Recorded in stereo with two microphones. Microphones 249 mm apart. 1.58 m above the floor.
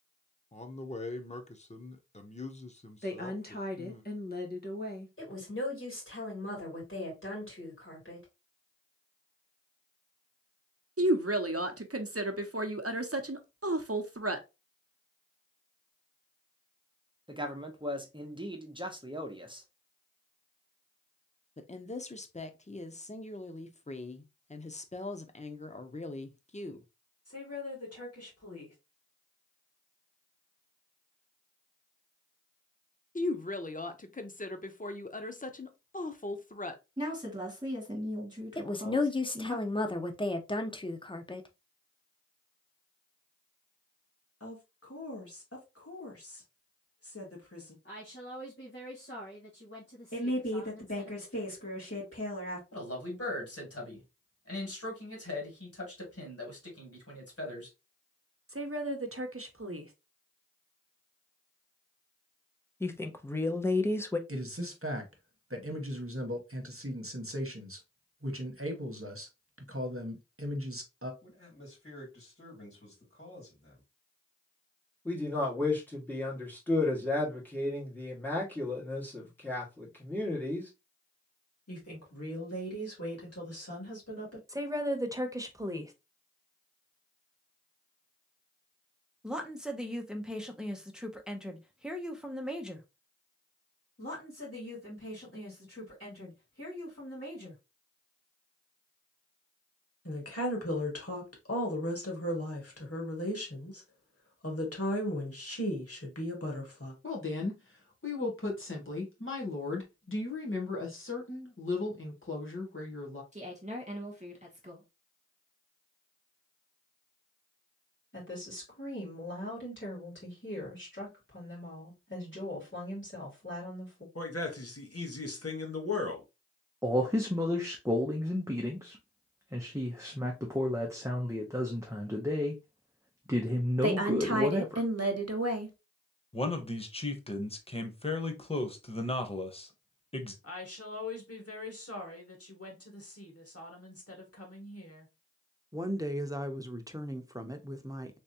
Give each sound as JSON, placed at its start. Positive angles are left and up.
{"t": 0.5, "sound": "a man speaking", "side_deg": 25, "distance_m": 0.6}
{"t": 3.0, "sound": "a woman speaking", "side_deg": 40, "distance_m": 1.0}
{"t": 5.2, "sound": "a woman speaking", "side_deg": 55, "distance_m": 2.5}
{"t": 11.0, "sound": "a woman speaking", "side_deg": -65, "distance_m": 0.6}
{"t": 17.3, "sound": "a man speaking", "side_deg": -20, "distance_m": 0.7}
{"t": 21.6, "sound": "a woman speaking", "side_deg": 30, "distance_m": 0.5}
{"t": 27.2, "sound": "a woman speaking", "side_deg": 75, "distance_m": 2.0}
{"t": 33.1, "sound": "a woman speaking", "side_deg": 35, "distance_m": 0.6}
{"t": 37.0, "sound": "a woman speaking", "side_deg": -15, "distance_m": 1.9}
{"t": 38.5, "sound": "a woman speaking", "side_deg": 20, "distance_m": 0.5}
{"t": 44.4, "sound": "a woman speaking", "side_deg": 65, "distance_m": 1.9}
{"t": 47.9, "sound": "a woman speaking", "side_deg": 45, "distance_m": 1.2}
{"t": 50.1, "sound": "a woman speaking", "side_deg": 55, "distance_m": 2.0}
{"t": 52.7, "sound": "a man speaking", "side_deg": 70, "distance_m": 2.0}
{"t": 58.5, "sound": "a woman speaking", "side_deg": -60, "distance_m": 0.7}
{"t": 62.8, "sound": "a woman speaking", "side_deg": 10, "distance_m": 0.6}
{"t": 64.3, "sound": "a man speaking", "side_deg": -60, "distance_m": 0.9}
{"t": 71.2, "sound": "a man speaking", "side_deg": 55, "distance_m": 3.0}
{"t": 75.0, "sound": "a man speaking", "side_deg": 5, "distance_m": 1.7}
{"t": 81.7, "sound": "a woman speaking", "side_deg": 80, "distance_m": 2.0}
{"t": 84.5, "sound": "a woman speaking", "side_deg": -15, "distance_m": 0.6}
{"t": 89.2, "sound": "a woman speaking", "side_deg": -5, "distance_m": 0.7}
{"t": 94.0, "sound": "a woman speaking", "side_deg": 60, "distance_m": 2.5}
{"t": 100.0, "sound": "a woman speaking", "side_deg": 70, "distance_m": 1.5}
{"t": 107.0, "sound": "a woman speaking", "side_deg": 55, "distance_m": 1.6}
{"t": 113.3, "sound": "a woman speaking", "side_deg": -30, "distance_m": 1.5}
{"t": 118.1, "sound": "a woman speaking", "side_deg": 50, "distance_m": 2.5}
{"t": 124.2, "sound": "a man speaking", "side_deg": 70, "distance_m": 1.1}
{"t": 126.8, "sound": "a man speaking", "side_deg": -10, "distance_m": 0.6}
{"t": 133.8, "sound": "a woman speaking", "side_deg": -80, "distance_m": 0.8}
{"t": 136.3, "sound": "a man speaking", "side_deg": 25, "distance_m": 0.8}
{"t": 140.4, "sound": "a woman speaking", "side_deg": 70, "distance_m": 1.4}
{"t": 145.7, "sound": "a woman speaking", "side_deg": -15, "distance_m": 0.5}